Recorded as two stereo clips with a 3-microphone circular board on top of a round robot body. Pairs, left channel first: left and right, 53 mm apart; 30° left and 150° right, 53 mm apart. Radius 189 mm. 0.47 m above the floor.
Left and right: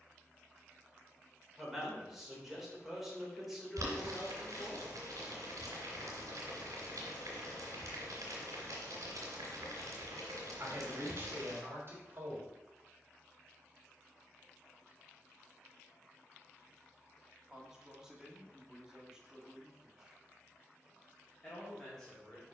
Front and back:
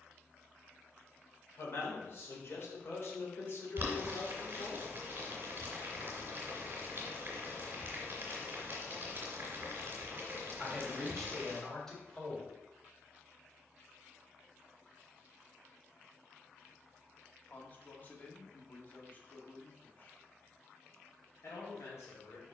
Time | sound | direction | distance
1.6 | a man speaking | 5° right | 3 m
3.8 | boiling | 95° right | 2.5 m
10.6 | a man speaking | 45° right | 3 m
17.5 | a man speaking | 15° right | 2.0 m
21.4 | a man speaking | 10° left | 2.5 m